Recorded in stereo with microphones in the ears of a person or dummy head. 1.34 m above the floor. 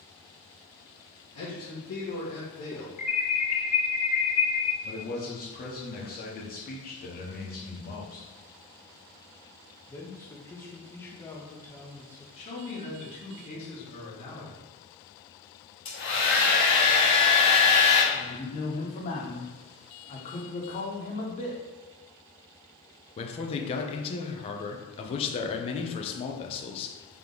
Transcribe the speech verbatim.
Adjutant Theodore F. Dale. But it was his present excited speech that amazed me most. Then Sir Tristram issued out of the town and said, "Show me that the two cases are analogous." I didn't know him from Adam. I couldn't recall him a bit. Wherefore they got into the harbour, of which there are many for small vessels,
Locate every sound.
1.4 s a man speaking: 65° left (ahead or behind), 1.1 m
3.0 s an alarm: 35° left (ahead or behind), 0.5 m
4.8 s a man speaking: 40° left (ahead or behind), 1.0 m
9.9 s a man speaking: 10° left (ahead or behind), 0.6 m
12.4 s a man speaking: 40° left (ahead or behind), 1.5 m
15.8 s a hair dryer: 35° left (ahead or behind), 0.9 m
18.1 s a man speaking: 30° left (ahead or behind), 1.0 m
23.2 s a man speaking: 35° left (ahead or behind), 0.6 m